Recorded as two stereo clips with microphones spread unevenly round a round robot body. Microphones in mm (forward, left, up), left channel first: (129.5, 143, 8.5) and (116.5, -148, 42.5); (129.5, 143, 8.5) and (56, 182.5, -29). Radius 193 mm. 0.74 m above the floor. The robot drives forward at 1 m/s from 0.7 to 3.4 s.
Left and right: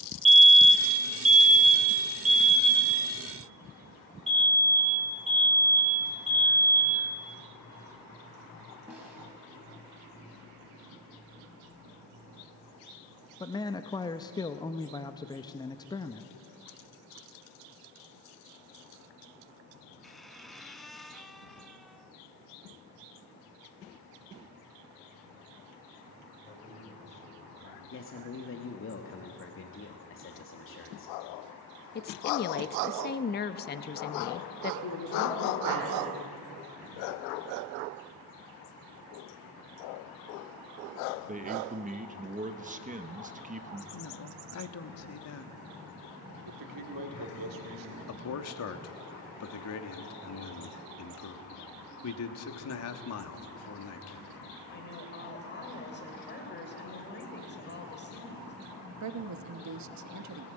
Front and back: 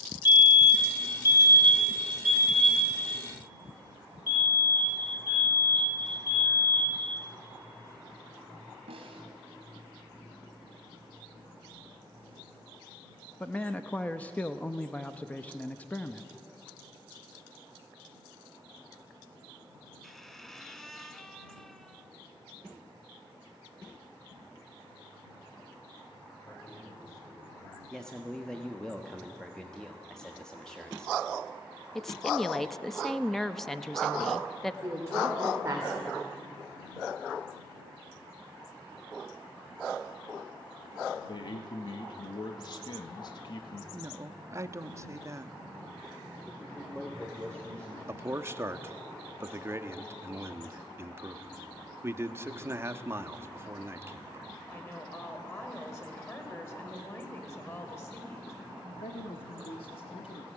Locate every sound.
0.2 s a fire alarm: 35° right, 1.7 m; by 7.0 s 170° right, 2.5 m
8.9 s a snare drum: 175° right, 1.0 m
13.4 s a man speaking: 90° left, 0.6 m
20.0 s a squeak: 15° right, 0.7 m
26.4 s a man speaking: 20° left, 4.5 m
27.9 s a man speaking: 75° left, 1.4 m
31.9 s a woman speaking: 90° left, 0.7 m
34.8 s a woman speaking: 100° left, 3 m
41.3 s a man speaking: 50° right, 1.0 m
43.9 s a woman speaking: 120° left, 0.9 m
46.5 s a man speaking: 120° right, 1.7 m
48.1 s a man speaking: 110° left, 1.1 m
54.7 s a woman speaking: 35° left, 3.5 m
59.0 s a woman speaking: 75° right, 0.9 m